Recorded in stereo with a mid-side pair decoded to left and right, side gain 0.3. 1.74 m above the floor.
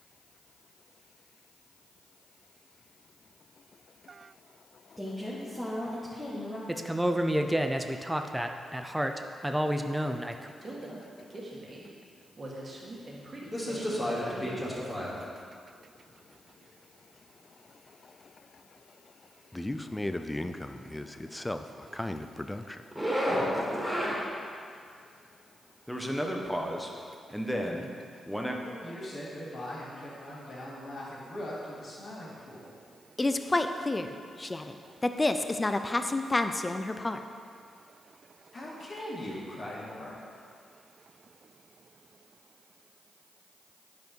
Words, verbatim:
Danger, sorrow, and pain. It's come over me again as we talked that, at heart, I've always known I could. Tilda, the kitchen maid, was as sweet and pretty. This is decided to be justifiable. The use made of the income is itself a kind of production. There was another pause, and then one after. Peter said goodbye and kept running down the Laughing Brook to the Smiling Pool. It is quite clear, she added, that this is not a passing fancy on her part. How can you? Cried Nora.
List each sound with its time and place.
5.0 s a woman speaking: straight ahead, 1.5 m; by 6.6 s 30° left, 2 m
6.7 s a man speaking: 10° right, 0.6 m
10.6 s a man speaking: 45° right, 2.0 m
13.5 s a man speaking: 25° left, 3 m
19.5 s a man speaking: 10° left, 0.5 m
22.9 s a zipper: 5° right, 3 m
25.9 s a man speaking: straight ahead, 1.2 m
28.6 s a man speaking: 60° left, 3 m
33.2 s a woman speaking: 25° left, 0.6 m
38.5 s a woman speaking: 45° left, 2.5 m